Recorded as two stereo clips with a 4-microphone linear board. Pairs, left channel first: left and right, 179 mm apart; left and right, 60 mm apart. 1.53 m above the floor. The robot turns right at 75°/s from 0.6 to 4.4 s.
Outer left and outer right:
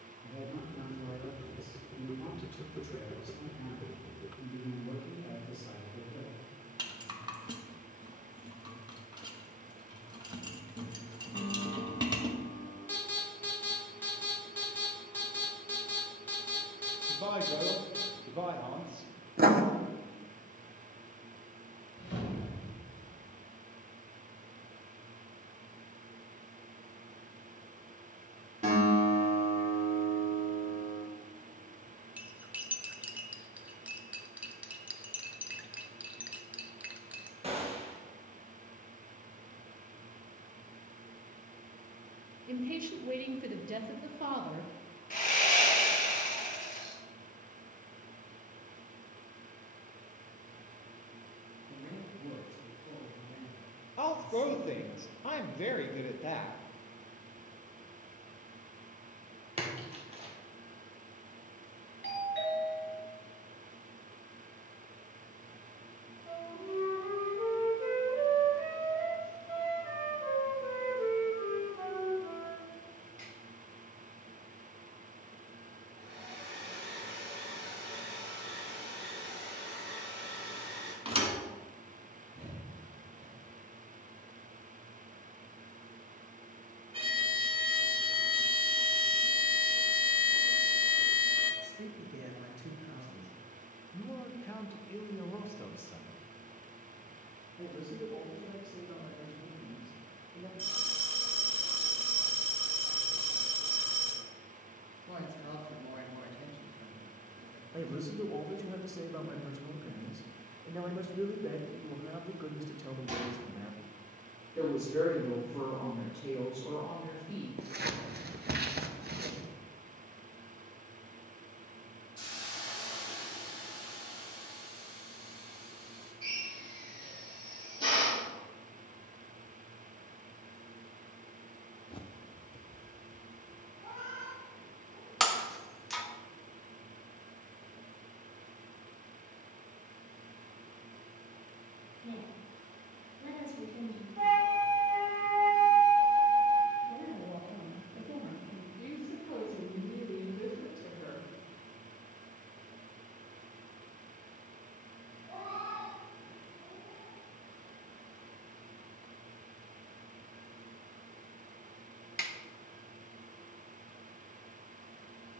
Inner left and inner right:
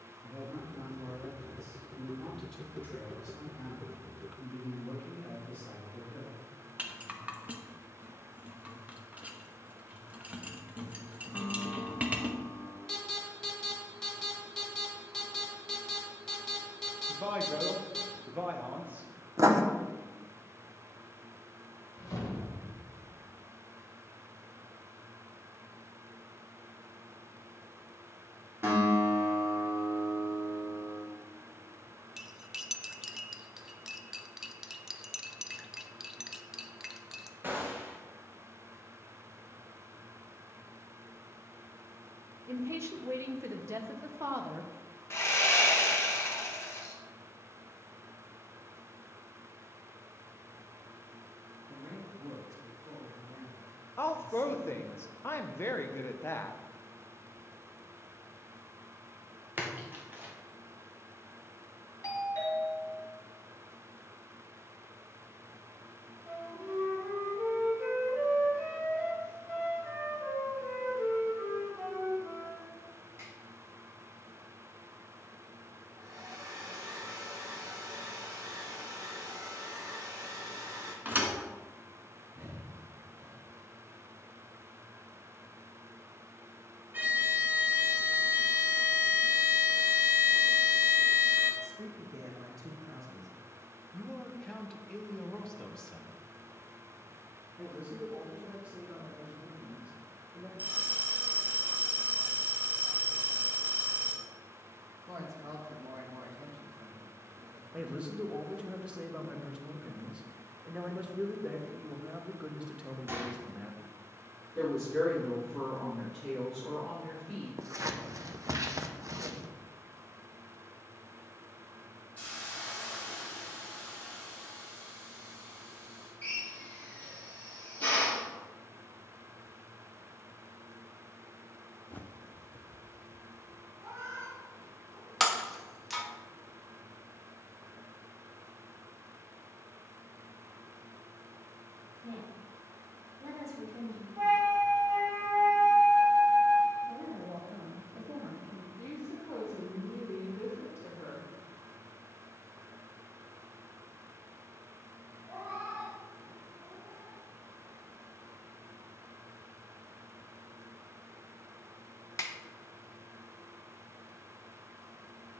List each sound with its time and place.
0.2 s a man speaking: 135° right, 3 m; by 6.5 s 150° left, 3 m
6.8 s a rattle: 25° right (ahead or behind), 0.9 m
11.3 s a guitar: 45° left (ahead or behind), 2.5 m
12.9 s an alarm: 10° left (ahead or behind), 1.9 m
17.1 s a man speaking: 30° right (ahead or behind), 1.2 m
19.4 s writing: 60° right (ahead or behind), 0.8 m
22.0 s a whoosh: 80° left, 2.5 m
28.6 s a guitar: 40° right (ahead or behind), 2.5 m
32.2 s cutlery clinking: 10° right (ahead or behind), 0.6 m
37.4 s a gunshot: 35° right (ahead or behind), 1.3 m
42.5 s a woman speaking: 50° right (ahead or behind), 0.8 m
45.1 s sawing: 45° left (ahead or behind), 1.5 m
51.7 s a man speaking: 85° right, 3 m
54.0 s a woman speaking: 45° left (ahead or behind), 0.7 m
59.6 s a splash: 35° right (ahead or behind), 1.4 m
62.0 s a doorbell: 80° left, 2.5 m
66.3 s a flute: 25° right (ahead or behind), 2.5 m
73.2 s a snare drum: 45° right (ahead or behind), 4 m
76.0 s a hair dryer: 80° right, 1.9 m
81.0 s a thud: 35° right (ahead or behind), 1.8 m
82.3 s breathing: 30° right (ahead or behind), 4 m
86.9 s a violin: 30° right (ahead or behind), 1.0 m
91.6 s a man speaking: 70° right (ahead or behind), 1.2 m
93.9 s a man speaking: 10° left (ahead or behind), 1.0 m
97.6 s a man speaking: 25° right (ahead or behind), 2 m
100.6 s a bell: 30° right (ahead or behind), 1.3 m
105.1 s a man speaking: 80° right, 1.8 m
107.7 s a man speaking: 20° right (ahead or behind), 1.2 m
113.1 s a gunshot: 45° right (ahead or behind), 1.4 m
114.5 s a woman speaking: 5° right (ahead or behind), 4 m
117.6 s scissors: 65° right (ahead or behind), 0.7 m
122.2 s a hiss: 25° left (ahead or behind), 3.5 m
126.2 s a drill: 30° left (ahead or behind), 4 m
131.9 s a bird: 30° left (ahead or behind), 0.6 m
133.8 s a cat meowing: 45° right (ahead or behind), 4 m
135.2 s breaking glass: centre (ahead or behind), 1.2 m
142.0 s a woman speaking: 75° right (ahead or behind), 2.5 m
144.2 s a flute: 40° right (ahead or behind), 2.5 m
146.9 s a woman speaking: 65° right (ahead or behind), 3.5 m
148.8 s a woman speaking: 50° left (ahead or behind), 2 m
155.2 s a cat meowing: 30° right (ahead or behind), 3 m
162.2 s a snare drum: 60° left (ahead or behind), 0.9 m